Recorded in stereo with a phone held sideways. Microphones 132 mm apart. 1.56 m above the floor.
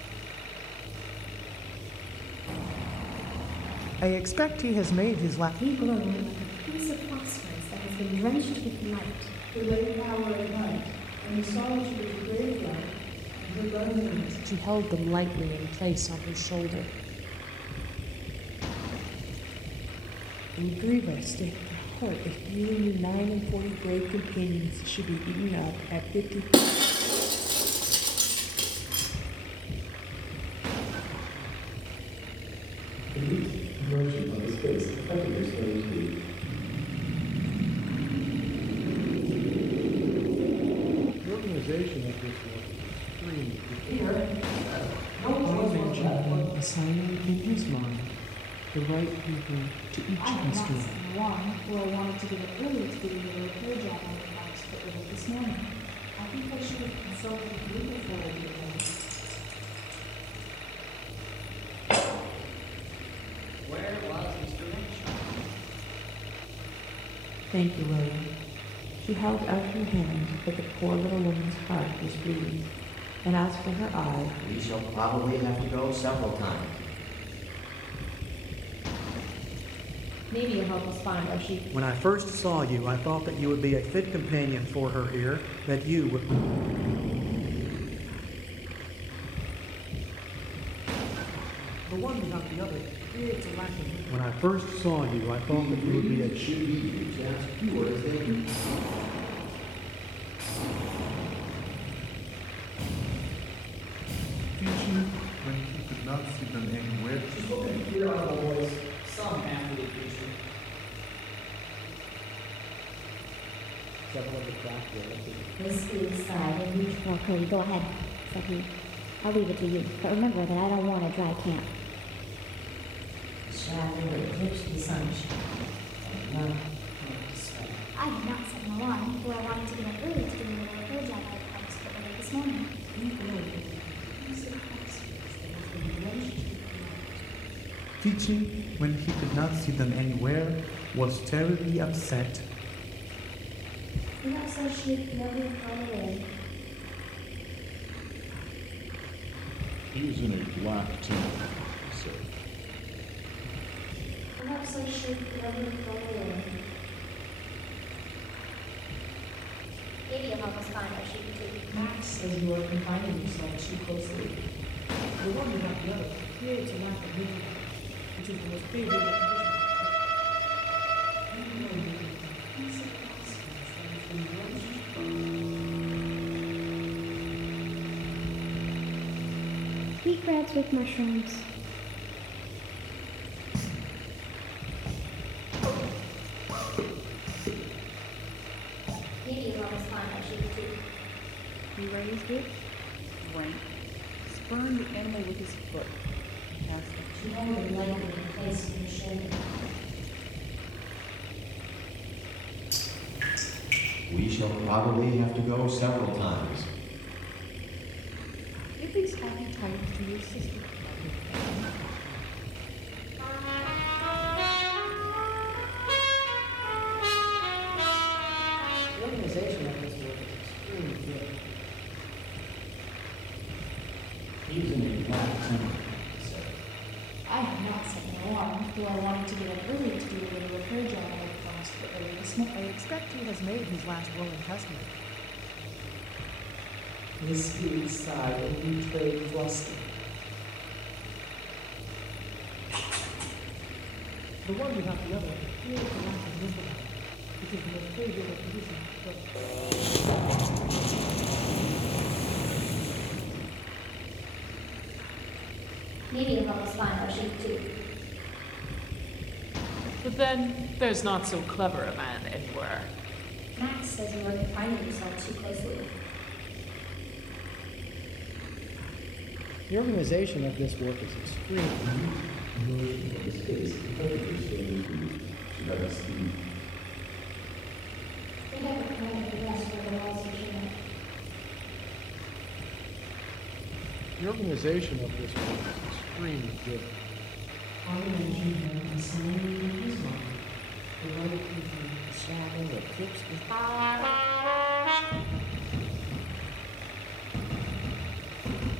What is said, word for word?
I expect he has made his last. We glow like a piece of phosphorus that has been drenched with light. The late hour of night, and the solitude of the graveyard, and her loneliness. She held them lightly in place on her shoulder. In grievous state, the heart of you and your nine and forty brave companions should be eaten up at fifty. Emotion on his face affected his friend's grief. The organization of this was extremely difficult. God mentioned him assigning in his mind the right people to each customer. I one who I wanted to get up early to do the repair job on the house for early this morning. I think I should have consulted you before I did that. Where was Mister Lynch? Thank you, William. She held out her hand, but the poor little woman's heart was bleeding. And as for her eye, we shall probably have to go several times. Maybe you'll help us find our sheep. When I first saw you, I thought that you would be a fit companion for her here, that you would... The one without the other creates a lack of... When I first saw you, I thought that you would be a sheep. You as they do. Teaching when he could not see them anywhere. Just looking to hear our voice. Some athlete creature. Several of the craft will Miss East side and you. Well, Cody, go ahead, said he. I'll leave it to you. But remember that I don't want a dry camp. The shadow will eclipse the sunshine. And not despair. I have not set an alarm, though I wanted to get up early to do a little repair job at the house for early this morning. Teaching, when he could not see them anywhere, was terribly upset. Perhaps I should never run away. He is in a black temper, he said. Perhaps I should never run away. Maybe you'll help us find our sheep too. Max says you are confining yourself too closely. The one without the other creates a lack of vision. Which is the most favorable condition. You know you a piece of phosphorus that has been drenched. Wheat crabs with mushrooms. Maybe you always find our sheep too. He raised it, rank, spurned the animal with his foot. She held him lightly in place on her shoulder. We shall probably have to go several times. Give these happy tidings to your sister. The organization of this work is extremely good. He's in a black temper. I have not set an alarm, though I wanted to get up early to do a little repair job I had promised for early this morning. I expect he has made his last will and testament. Miss Hughes sighed and betrayed Rusty. The one without the other feels the lack of movement, which is the most favorable condition. Maybe you'll help us find our sheep too. But then, there's not so clever a man anywhere. Max says you are confining yourself too closely. The organization of this work is extreme. They have a kind of rest for the walls of China. The organization of this work is extremely good. I mentioned him assigning in his mind the right people, the shadow that eclipsed the fire.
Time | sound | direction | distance
2.5 | footsteps | 10° right (ahead or behind) | 2.5 m
4.0 | a woman speaking | 20° left (ahead or behind) | 0.5 m
5.6 | a woman speaking | 15° left (ahead or behind) | 2.0 m
9.5 | a woman speaking | 45° left (ahead or behind) | 5.5 m
14.4 | a woman speaking | 25° right (ahead or behind) | 0.7 m
20.6 | a woman speaking | 80° left | 0.8 m
26.5 | breaking glass | 35° right (ahead or behind) | 1.3 m
33.1 | a man speaking | 35° left (ahead or behind) | 7.5 m
36.4 | a whoosh | 55° right (ahead or behind) | 0.5 m
41.2 | a man speaking | 10° right (ahead or behind) | 0.8 m
43.9 | a man speaking | 40° left (ahead or behind) | 7.5 m
45.4 | a woman speaking | 75° left (ahead or behind) | 0.8 m
50.2 | a woman speaking | 55° left (ahead or behind) | 1.5 m
56.2 | a woman speaking | 45° left (ahead or behind) | 3 m
58.8 | keys jangling | 65° left (ahead or behind) | 3.5 m
63.6 | a man speaking | 5° right (ahead or behind) | 3 m
67.5 | a woman speaking | 20° left (ahead or behind) | 1.1 m
74.4 | a man speaking | 25° left (ahead or behind) | 3 m
80.3 | a woman speaking | 40° left (ahead or behind) | 1.1 m
81.7 | a man speaking | 20° right (ahead or behind) | 0.9 m
86.3 | an explosion | 40° left (ahead or behind) | 7 m
91.9 | a man speaking | 20° left (ahead or behind) | 1.2 m
94.1 | a man speaking | 15° left (ahead or behind) | 0.8 m
95.4 | a man speaking | 70° right (ahead or behind) | 2 m
98.5 | an explosion | 5° left (ahead or behind) | 6 m
104.6 | a man speaking | 20° left (ahead or behind) | 1.8 m
107.3 | a man speaking | 5° left (ahead or behind) | 6 m
114.1 | a man speaking | 40° right (ahead or behind) | 1.0 m
115.6 | a woman speaking | 10° left (ahead or behind) | 6 m
117.0 | a woman speaking | 70° left (ahead or behind) | 0.6 m
123.5 | a woman speaking | 35° left (ahead or behind) | 8 m
128.0 | a woman speaking | 20° right (ahead or behind) | 2.5 m
132.9 | a woman speaking | 50° right (ahead or behind) | 5 m
138.0 | a man speaking | 25° left (ahead or behind) | 1.0 m
144.2 | a woman speaking | 20° right (ahead or behind) | 4.5 m
149.9 | a man speaking | 45° right (ahead or behind) | 1.1 m
154.4 | a woman speaking | 15° left (ahead or behind) | 5 m
160.1 | a woman speaking | centre (ahead or behind) | 5 m
161.7 | a woman speaking | 40° left (ahead or behind) | 4.5 m
165.2 | a man speaking | 75° right (ahead or behind) | 2.5 m
168.9 | a violin | 30° right (ahead or behind) | 2 m
171.3 | a woman speaking | 15° left (ahead or behind) | 7 m
175.0 | a piano | 25° right (ahead or behind) | 1.1 m
180.1 | a woman speaking | 60° right (ahead or behind) | 0.5 m
183.5 | a pop | 30° right (ahead or behind) | 1.6 m
189.2 | a woman speaking | 35° left (ahead or behind) | 5.5 m
191.8 | a woman speaking | 60° left (ahead or behind) | 0.6 m
197.1 | a woman speaking | 35° left (ahead or behind) | 7.5 m
202.7 | dripping | 15° left (ahead or behind) | 7.5 m
204.1 | a man speaking | 70° right (ahead or behind) | 5 m
208.8 | a woman speaking | 65° left (ahead or behind) | 1.4 m
213.2 | a trumpet | 50° right (ahead or behind) | 4 m
219.0 | a man speaking | 25° right (ahead or behind) | 4 m
224.5 | a man speaking | 35° left (ahead or behind) | 5 m
227.3 | a woman speaking | 80° right | 2.5 m
232.6 | a woman speaking | 20° left (ahead or behind) | 0.7 m
237.2 | a woman speaking | 45° right (ahead or behind) | 2.5 m
242.5 | tearing paper | 15° right (ahead or behind) | 5.5 m
244.4 | a man speaking | 25° left (ahead or behind) | 1.4 m
249.3 | an explosion | 50° left (ahead or behind) | 0.6 m
256.1 | a woman speaking | 55° right (ahead or behind) | 3.5 m
260.0 | a woman speaking | 5° left (ahead or behind) | 1.1 m
263.6 | a woman speaking | 20° right (ahead or behind) | 3.5 m
269.7 | a man speaking | 75° left (ahead or behind) | 0.6 m
271.8 | a man speaking | 35° left (ahead or behind) | 4.5 m
278.5 | a woman speaking | 20° left (ahead or behind) | 5.5 m
284.2 | a man speaking | 5° right (ahead or behind) | 0.7 m
287.9 | a woman speaking | 5° left (ahead or behind) | 5 m
292.1 | a woman speaking | 65° right (ahead or behind) | 1.3 m
293.5 | a trumpet | 45° right (ahead or behind) | 1.3 m
295.1 | tapping | centre (ahead or behind) | 7.5 m